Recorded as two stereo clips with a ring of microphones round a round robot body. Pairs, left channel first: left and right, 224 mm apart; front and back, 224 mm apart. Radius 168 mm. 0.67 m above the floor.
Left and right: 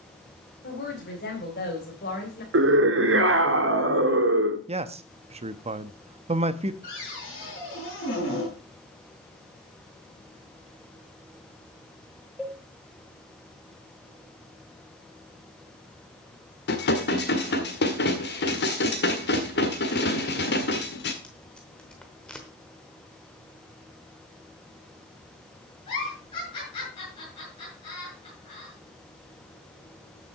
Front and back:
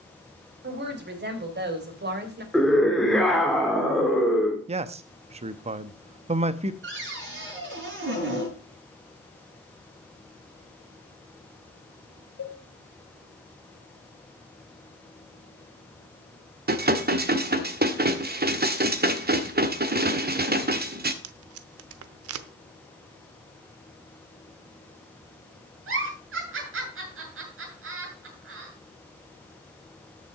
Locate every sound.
0.6 s a woman speaking: 145° left, 4.5 m
2.5 s a scream: 90° right, 2 m
4.7 s a man speaking: 135° right, 0.7 m
6.8 s a cupboard door: 150° left, 7.5 m
12.4 s a cowbell: straight ahead, 1.7 m
16.7 s dishes clattering: 135° left, 1.6 m
21.2 s tape being pulled: 175° left, 0.9 m
25.9 s a giggle: 160° left, 7 m